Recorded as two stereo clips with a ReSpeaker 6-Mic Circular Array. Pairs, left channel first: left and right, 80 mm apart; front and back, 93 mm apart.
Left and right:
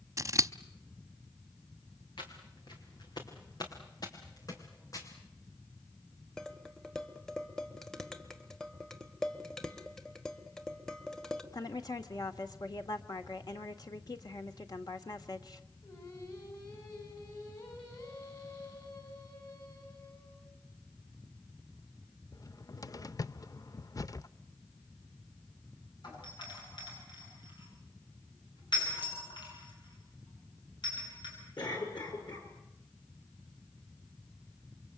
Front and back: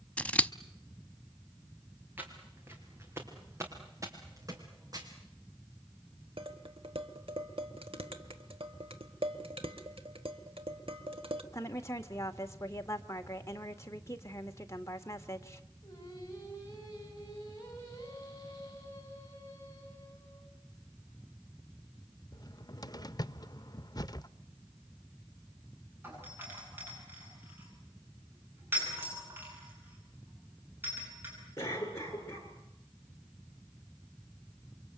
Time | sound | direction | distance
0.2 | scissors | 70° right | 0.6 m
2.2 | footsteps | 110° left | 5 m
6.4 | dishes clattering | 170° left | 1.6 m
11.5 | a woman speaking | 55° left | 1.6 m
15.8 | singing | 55° left | 6 m
22.3 | a cupboard door | 45° left | 0.6 m
26.0 | a doorbell | 115° left | 9.5 m
31.6 | a cough | 60° left | 8.5 m